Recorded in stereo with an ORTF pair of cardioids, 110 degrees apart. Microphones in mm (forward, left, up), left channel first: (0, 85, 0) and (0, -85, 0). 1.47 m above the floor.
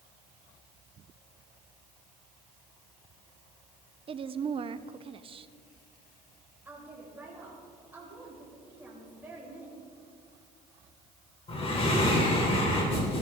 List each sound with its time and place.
4.1 s a woman speaking: 35° right, 0.7 m
6.7 s a woman speaking: 10° right, 5.5 m
11.5 s breathing: 35° left, 3.5 m